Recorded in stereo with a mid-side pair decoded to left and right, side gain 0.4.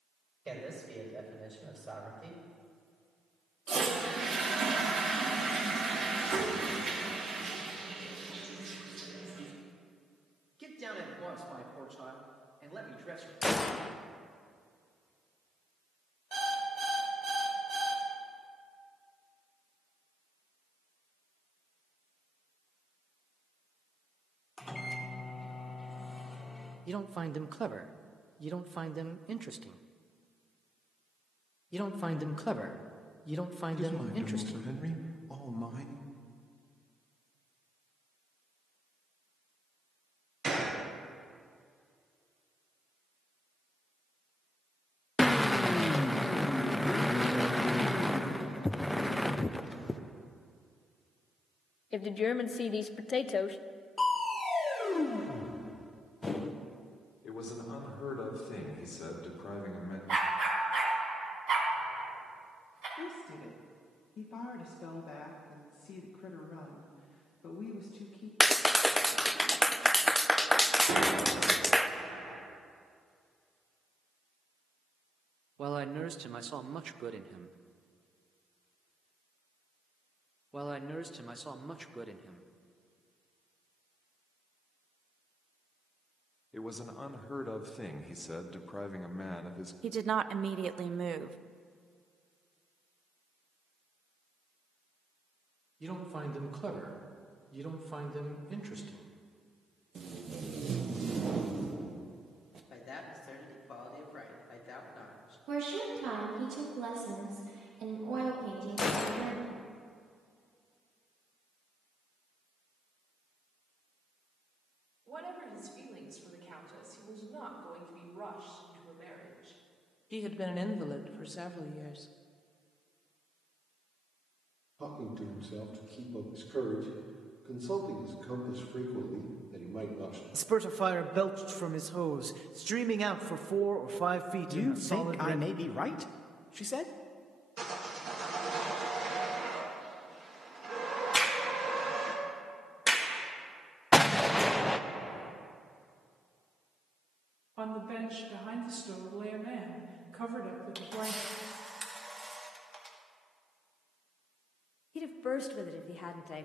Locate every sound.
0.5 s a man speaking: 30° right, 5 m
3.7 s a toilet flushing: 60° right, 3 m
10.6 s a man speaking: 30° right, 2.5 m
13.4 s a gunshot: 40° left, 0.6 m
16.3 s an alarm clock: 55° right, 3.5 m
24.6 s a microwave: 30° left, 1.8 m
26.9 s a man speaking: 40° right, 0.6 m
31.7 s a man speaking: 10° left, 1.0 m
33.7 s a man speaking: 10° left, 1.5 m
40.4 s a gunshot: 60° right, 4 m
45.2 s a drill: 25° left, 0.6 m
51.9 s a woman speaking: 55° left, 0.5 m
54.0 s crushing: 40° left, 0.9 m
57.2 s a man speaking: 70° left, 1.8 m
60.1 s a dog barking: 65° right, 4 m
63.0 s a woman speaking: 65° left, 1.3 m
68.4 s a clap: 5° left, 0.5 m
70.9 s dishes clattering: 65° right, 2.5 m
75.6 s a man speaking: 60° right, 0.6 m
80.5 s a man speaking: 10° right, 0.9 m
86.5 s a man speaking: 25° left, 1.0 m
89.8 s a woman speaking: 55° right, 0.5 m
95.8 s a man speaking: 30° right, 1.9 m
100.0 s tape being pulled: 50° right, 1.2 m
102.7 s a man speaking: 65° left, 1.8 m
105.5 s a woman speaking: 70° right, 2 m
108.8 s a gunshot: 55° left, 0.7 m
115.1 s a woman speaking: 60° right, 4.5 m
120.1 s a woman speaking: 30° left, 1.0 m
124.8 s a man speaking: 40° right, 4 m
130.3 s a man speaking: 50° right, 0.7 m
134.5 s a man speaking: 45° left, 0.8 m
137.6 s sawing: 60° right, 2.5 m
141.1 s a crack: 10° right, 2.5 m
143.9 s an explosion: 15° left, 0.6 m
147.6 s a woman speaking: 65° right, 1.9 m
150.8 s a camera shutter: 30° right, 2 m
154.9 s a woman speaking: 60° left, 0.8 m